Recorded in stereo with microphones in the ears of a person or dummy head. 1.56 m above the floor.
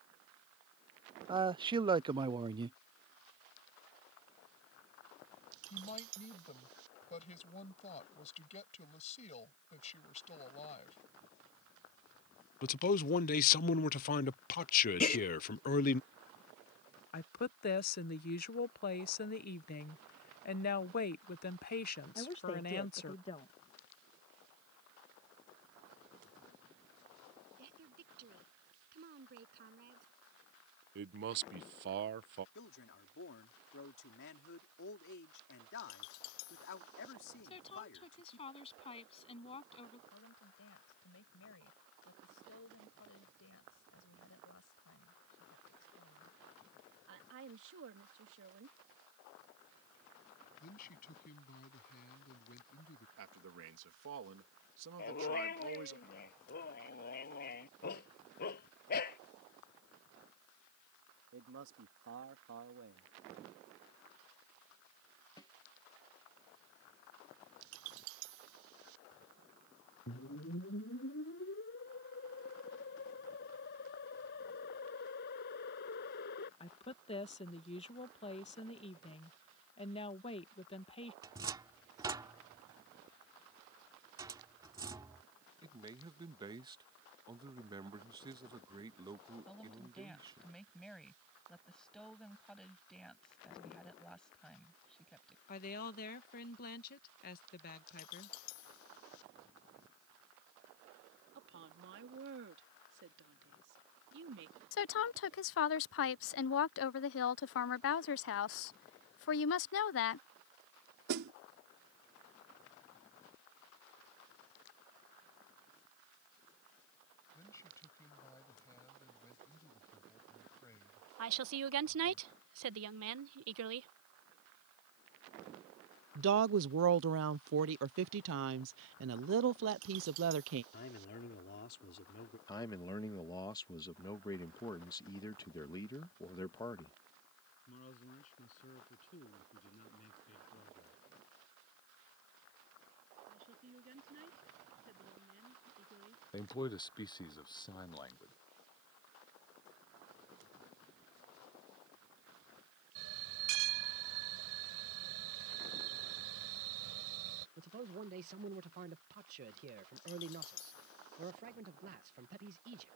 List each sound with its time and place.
1.3 s a man speaking: 25° right (ahead or behind)
5.7 s a woman speaking: 35° left (ahead or behind)
12.6 s a man speaking: 45° left (ahead or behind)
15.0 s a gasp: 40° left (ahead or behind)
17.1 s a woman speaking: 50° left (ahead or behind)
22.1 s a woman speaking: 30° left (ahead or behind)
27.6 s a woman speaking: 50° right (ahead or behind)
30.9 s a man speaking: 55° right (ahead or behind)
32.5 s a man speaking: 60° left (ahead or behind)
37.4 s a woman speaking: 30° left (ahead or behind)
40.1 s a woman speaking: 80° left
47.1 s a woman speaking: 70° right (ahead or behind)
50.6 s a man speaking: 50° left (ahead or behind)
53.2 s a man speaking: 70° right (ahead or behind)
55.0 s a dog barking: 50° left (ahead or behind)
61.3 s a man speaking: 65° right (ahead or behind)
65.4 s a snare drum: 20° left (ahead or behind)
70.1 s a whoosh: 55° left (ahead or behind)
76.6 s a woman speaking: 30° left (ahead or behind)
81.2 s a cupboard door: 15° right (ahead or behind)
85.6 s a man speaking: 20° right (ahead or behind)
89.5 s a woman speaking: 5° left (ahead or behind)
95.5 s a woman speaking: 50° left (ahead or behind)
101.3 s a woman speaking: 65° right (ahead or behind)
104.7 s a woman speaking: 65° left (ahead or behind)
111.1 s a snare drum: 60° right (ahead or behind)
117.3 s a man speaking: 15° left (ahead or behind)
121.2 s a woman speaking: 80° right
126.2 s a woman speaking: 70° right (ahead or behind)
130.7 s a man speaking: 55° left (ahead or behind)
132.5 s a man speaking: 20° left (ahead or behind)
137.7 s a man speaking: 45° left (ahead or behind)
143.3 s a woman speaking: 45° right (ahead or behind)
146.3 s a man speaking: 25° left (ahead or behind)
152.9 s a bell: 80° right
157.6 s a man speaking: 45° right (ahead or behind)